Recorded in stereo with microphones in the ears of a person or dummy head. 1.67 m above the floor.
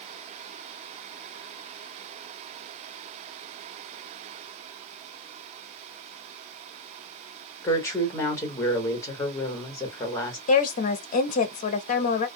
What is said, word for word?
Gertrude mounted wearily to her room as if her last... There's the most intense sort of thermal...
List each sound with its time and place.
7.6 s a woman speaking: 15° left (ahead or behind), 1.2 m
10.5 s a woman speaking: 45° left (ahead or behind), 0.8 m